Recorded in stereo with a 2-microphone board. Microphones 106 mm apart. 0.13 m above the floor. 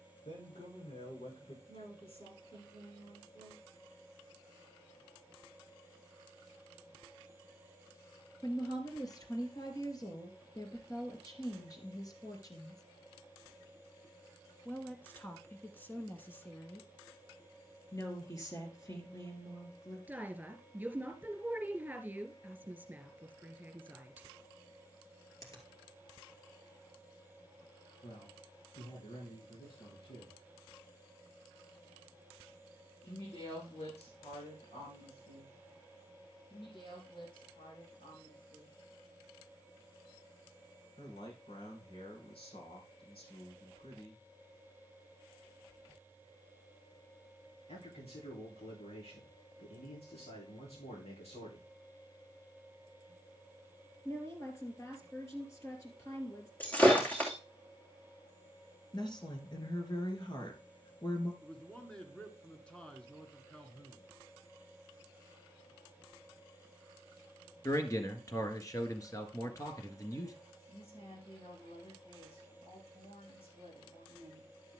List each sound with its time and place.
0.2 s a man speaking: 75° left (ahead or behind), 8 m
1.7 s a woman speaking: 60° left (ahead or behind), 8.5 m
8.4 s a woman speaking: 35° left (ahead or behind), 2.0 m
14.7 s a woman speaking: 20° left (ahead or behind), 1.1 m
17.9 s a woman speaking: 30° left (ahead or behind), 3 m
20.1 s a woman speaking: 15° right (ahead or behind), 2.5 m
25.4 s a finger snap: 30° left (ahead or behind), 2.5 m
28.0 s a man speaking: 80° left, 6.5 m
33.0 s a woman speaking: 75° left (ahead or behind), 5.5 m
36.5 s a woman speaking: 50° left (ahead or behind), 5 m
41.0 s a man speaking: 60° left (ahead or behind), 4.5 m
47.7 s a man speaking: 80° left, 8.5 m
54.0 s a woman speaking: 25° left (ahead or behind), 3 m
56.6 s breaking glass: 15° left (ahead or behind), 2.5 m
58.9 s a woman speaking: 45° left (ahead or behind), 2 m
61.4 s a man speaking: 10° left (ahead or behind), 1.8 m
67.7 s a man speaking: 30° left (ahead or behind), 1.5 m
70.7 s a woman speaking: 70° left (ahead or behind), 7 m